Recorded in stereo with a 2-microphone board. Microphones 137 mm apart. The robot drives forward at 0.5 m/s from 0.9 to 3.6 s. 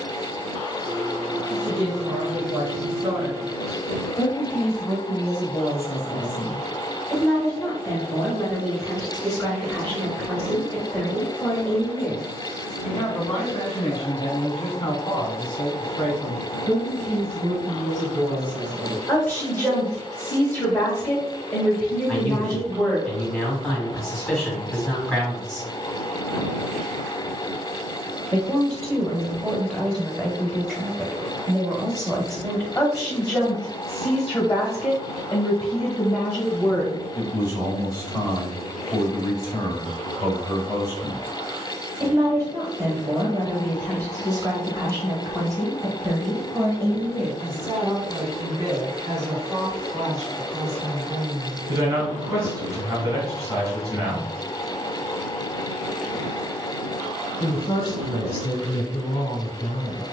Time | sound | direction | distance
1.5 | a woman speaking | 25° right (ahead or behind) | 1.6 m
4.2 | a woman speaking | 15° left (ahead or behind) | 1.0 m
7.1 | a woman speaking | 5° left (ahead or behind) | 1.5 m
12.8 | a man speaking | 45° left (ahead or behind) | 1.5 m
16.7 | a woman speaking | 25° right (ahead or behind) | 1.8 m
19.1 | a woman speaking | 10° left (ahead or behind) | 1.3 m
22.1 | a man speaking | 5° left (ahead or behind) | 1.7 m
28.3 | a woman speaking | 5° left (ahead or behind) | 1.0 m
32.8 | a woman speaking | 25° left (ahead or behind) | 1.6 m
37.1 | a man speaking | 25° left (ahead or behind) | 1.0 m
42.0 | a woman speaking | 25° right (ahead or behind) | 1.1 m
47.4 | a woman speaking | 20° right (ahead or behind) | 1.9 m
51.7 | a man speaking | 25° right (ahead or behind) | 1.6 m
57.4 | a woman speaking | 35° left (ahead or behind) | 1.2 m